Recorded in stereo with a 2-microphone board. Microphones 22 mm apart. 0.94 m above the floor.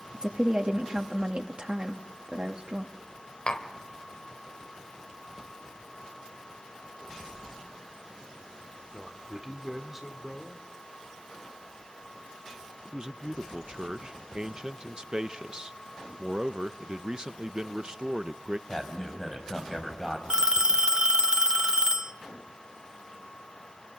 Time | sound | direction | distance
0.1 | a woman speaking | 40° right (ahead or behind) | 1.6 m
3.5 | tapping | 50° left (ahead or behind) | 1.8 m
8.9 | a man speaking | 15° right (ahead or behind) | 2.5 m
12.8 | a man speaking | 30° right (ahead or behind) | 0.7 m
18.7 | a man speaking | 5° left (ahead or behind) | 4.5 m
20.3 | a phone ringing | 30° right (ahead or behind) | 0.8 m